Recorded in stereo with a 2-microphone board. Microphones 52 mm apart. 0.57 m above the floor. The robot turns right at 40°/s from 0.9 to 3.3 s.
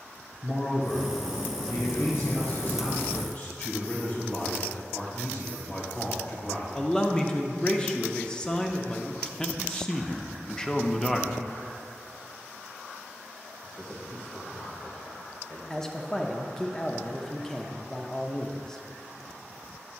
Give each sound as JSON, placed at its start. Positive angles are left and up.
{"t": 0.4, "sound": "a man speaking", "azimuth_deg": 60, "distance_m": 2.0}
{"t": 6.8, "sound": "a man speaking", "side_deg": 20, "distance_m": 0.7}
{"t": 9.4, "sound": "a man speaking", "side_deg": 15, "distance_m": 0.7}
{"t": 13.6, "sound": "a man speaking", "side_deg": 30, "distance_m": 2.0}
{"t": 15.7, "sound": "a man speaking", "side_deg": 10, "distance_m": 0.7}